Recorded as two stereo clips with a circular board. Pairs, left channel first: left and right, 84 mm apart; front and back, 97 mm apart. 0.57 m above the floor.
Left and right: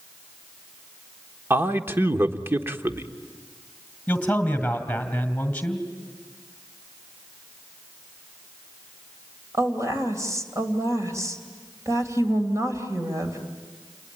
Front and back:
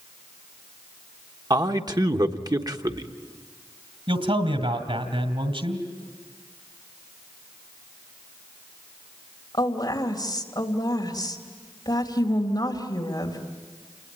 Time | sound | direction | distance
1.5 | a man speaking | 145° right | 1.1 m
4.1 | a man speaking | 165° left | 2.5 m
9.5 | a woman speaking | 40° right | 3 m